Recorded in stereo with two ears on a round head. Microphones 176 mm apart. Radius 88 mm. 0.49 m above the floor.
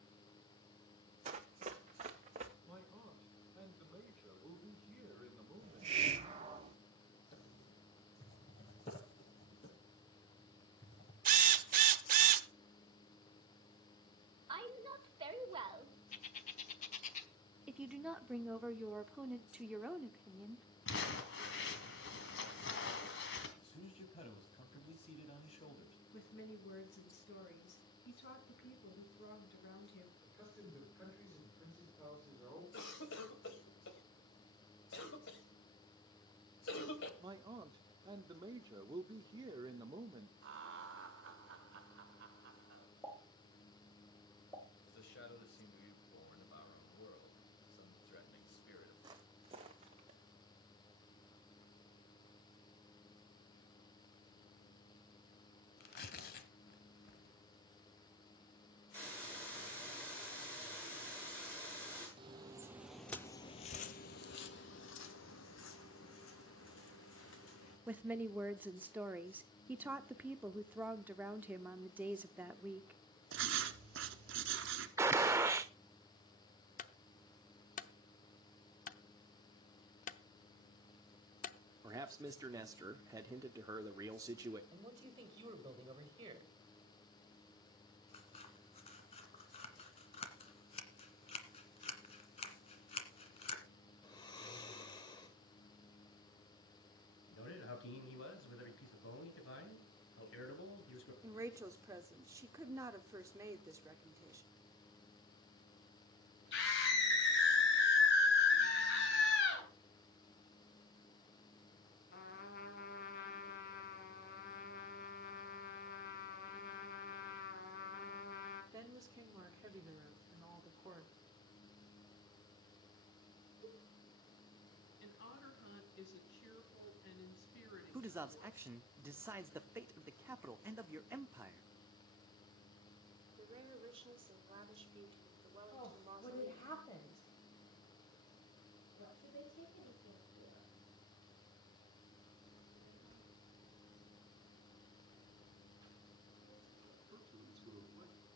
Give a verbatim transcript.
I'm not very well. If you do not bring over your opponent to your own opinion... As soon as Geppetto was comfortably seated on his shoulders, with many words and stories, he taught the people who thronged around him. The customs of countries and princes' palaces are old. My aunt and the Major will be here in a moment. It's a shadow that seemed to be born of our own world. Some threatening spirit of it. With many words and stories, he taught the people who thronged around him on the days of that week. Perhaps Mister Nestor had hinted to her the real situation. And what do you think you were building over here? Noted how keen he was with every piece of bone he could find, how irritable he was. In Rachel's presence, she could not have first made this recantation. Then was King Mark heavy the roof and all the court. An otter hunt is a cheerful and inspiriting... Kutuzov's action decides the fate of the capital and of your empire. The rare richness and lavish beauty of the Wellington oh, Mausoleum. What had happened? What should they take anything for?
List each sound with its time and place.
1.2 s running footsteps: 35° right (ahead or behind), 1.2 m
2.6 s a man speaking: centre (ahead or behind), 5.5 m
5.6 s a hiss: 30° right (ahead or behind), 1.0 m
7.3 s typing on a keyboard: 30° left (ahead or behind), 6 m
11.2 s a drill: 45° right (ahead or behind), 1.0 m
14.5 s a woman speaking: 25° right (ahead or behind), 2.0 m
16.1 s a bird: 40° left (ahead or behind), 1.1 m
17.7 s a woman speaking: 5° right (ahead or behind), 1.0 m
20.9 s crumpling: 65° left (ahead or behind), 2.5 m
23.6 s a man speaking: 30° left (ahead or behind), 3 m
26.1 s a woman speaking: 60° left (ahead or behind), 4 m
30.2 s a man speaking: 10° left (ahead or behind), 8.5 m
32.7 s a cough: 65° left (ahead or behind), 3 m
37.2 s a man speaking: 20° right (ahead or behind), 0.7 m
40.4 s laughter: 65° right (ahead or behind), 1.5 m
43.0 s a pop: 5° left (ahead or behind), 4 m
44.8 s a man speaking: 60° left (ahead or behind), 2.5 m
49.0 s footsteps: 20° right (ahead or behind), 1.3 m; by 50.2 s 35° right (ahead or behind), 2 m
55.8 s tearing paper: 50° left (ahead or behind), 1.3 m
58.9 s a hiss: 10° left (ahead or behind), 9.5 m
62.2 s footsteps: 25° right (ahead or behind), 1.1 m; by 67.8 s 75° left (ahead or behind), 3 m
67.9 s a woman speaking: 10° right (ahead or behind), 0.8 m
73.3 s writing: 65° right (ahead or behind), 1.5 m
75.0 s a gunshot: 15° right (ahead or behind), 0.6 m
76.8 s a clunk: 40° left (ahead or behind), 0.7 m
81.8 s a man speaking: 20° right (ahead or behind), 0.7 m
84.7 s a man speaking: 20° right (ahead or behind), 3 m
88.1 s scissors: 30° left (ahead or behind), 1.9 m
94.0 s snoring: 20° left (ahead or behind), 0.9 m
97.3 s a man speaking: 70° left (ahead or behind), 2.5 m
101.2 s a woman speaking: 15° right (ahead or behind), 1.2 m
106.5 s a scream: 65° left (ahead or behind), 3.5 m
112.1 s a trumpet: 50° left (ahead or behind), 2.0 m
118.7 s a woman speaking: 20° right (ahead or behind), 1.5 m
123.6 s a cowbell: 30° left (ahead or behind), 3 m
125.0 s a woman speaking: 60° left (ahead or behind), 3 m
127.9 s a man speaking: 10° right (ahead or behind), 0.7 m
133.4 s a woman speaking: 30° right (ahead or behind), 2 m
135.7 s a woman speaking: 20° left (ahead or behind), 2.5 m
139.0 s a woman speaking: 60° left (ahead or behind), 7 m
142.4 s a child speaking: 20° right (ahead or behind), 3.5 m
147.1 s a man speaking: 20° right (ahead or behind), 6 m